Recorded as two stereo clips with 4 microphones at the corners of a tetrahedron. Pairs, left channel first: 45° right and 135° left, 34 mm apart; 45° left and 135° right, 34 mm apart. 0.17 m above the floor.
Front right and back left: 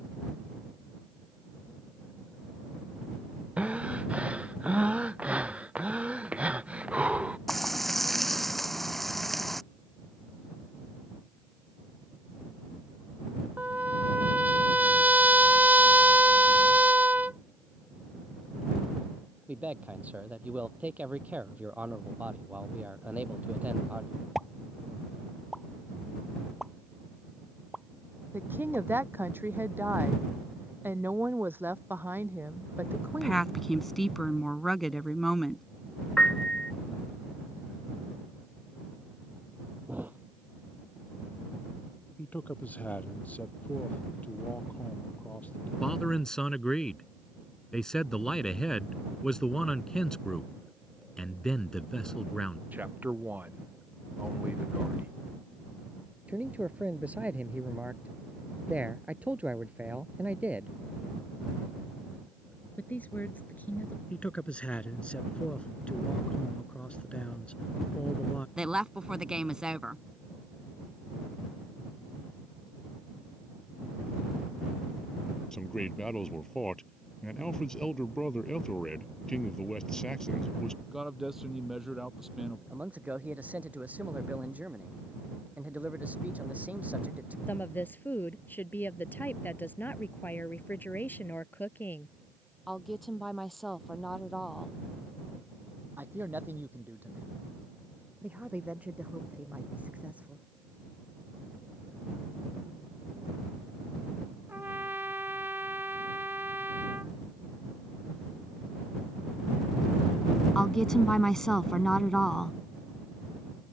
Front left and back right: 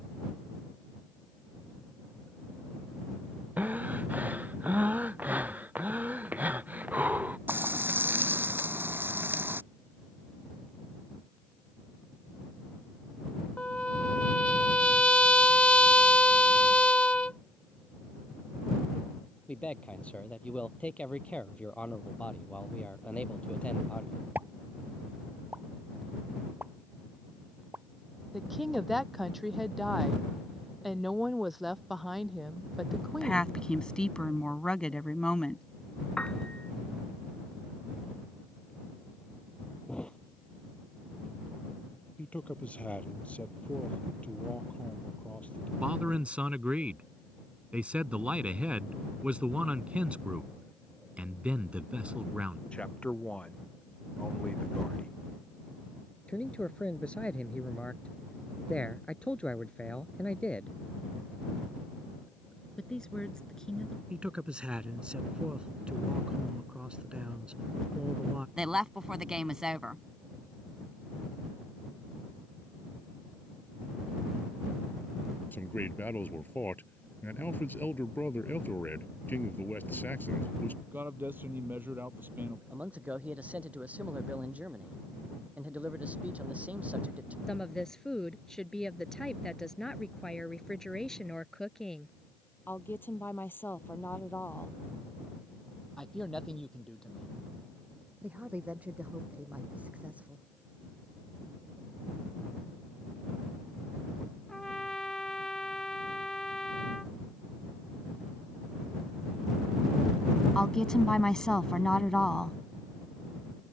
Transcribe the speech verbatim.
We beg, kind sir, that you will take every care of your honorable body while we are unable to attend upon you. The king of that country had died, and no one was left behind him but the queen. The path became steeper and more rugged every moment. He took up his hat and set forth to walk home across the day. Father and son agreed. They said the light ahead was the one on Ken's group, and then the vessel grounded. Chapter one. Only the Guardian. Turning to a friend beside him, he remarked, "There, I told you I would fail, and I did." With these words, the king of the... He took up his hat and set forth to walk home across the downs. All the while... They left before the game was over. Some great battles were fought, and Alfred's elder brother Ethelred, king of the West Saxons, was... God of Destiny measured out the span of... A month ago, he had assented to a similar bill in Germany, and had delivered a speech on the same subject at... Some of this food should be of the type that does not require refrigeration or cooking. I'll get him by myself, or not at all. I fear nothing you can do to me. They hardly ventured to hope that he might be successful. I'll get him by myself, or not at all.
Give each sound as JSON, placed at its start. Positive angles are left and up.
{"t": 3.6, "sound": "breathing", "azimuth_deg": -170}
{"t": 7.5, "sound": "frying", "azimuth_deg": -130}
{"t": 13.6, "sound": "a trumpet", "azimuth_deg": 100}
{"t": 19.5, "sound": "a man speaking", "azimuth_deg": 95}
{"t": 24.4, "sound": "a pop", "azimuth_deg": -135}
{"t": 28.3, "sound": "a woman speaking", "azimuth_deg": 140}
{"t": 33.1, "sound": "a woman speaking", "azimuth_deg": 35}
{"t": 36.2, "sound": "a piano", "azimuth_deg": 0}
{"t": 39.9, "sound": "a thud", "azimuth_deg": 105}
{"t": 42.2, "sound": "a man speaking", "azimuth_deg": -5}
{"t": 45.8, "sound": "a man speaking", "azimuth_deg": -110}
{"t": 52.7, "sound": "a man speaking", "azimuth_deg": 105}
{"t": 56.3, "sound": "a man speaking", "azimuth_deg": 100}
{"t": 62.8, "sound": "a woman speaking", "azimuth_deg": -20}
{"t": 64.1, "sound": "a man speaking", "azimuth_deg": -85}
{"t": 68.6, "sound": "a woman speaking", "azimuth_deg": 175}
{"t": 75.5, "sound": "a man speaking", "azimuth_deg": 30}
{"t": 80.9, "sound": "a man speaking", "azimuth_deg": -145}
{"t": 82.7, "sound": "a man speaking", "azimuth_deg": 180}
{"t": 87.5, "sound": "a woman speaking", "azimuth_deg": -30}
{"t": 92.7, "sound": "a woman speaking", "azimuth_deg": 45}
{"t": 96.0, "sound": "a man speaking", "azimuth_deg": 120}
{"t": 98.2, "sound": "a woman speaking", "azimuth_deg": 180}
{"t": 104.5, "sound": "a trumpet", "azimuth_deg": 120}
{"t": 110.5, "sound": "a woman speaking", "azimuth_deg": 10}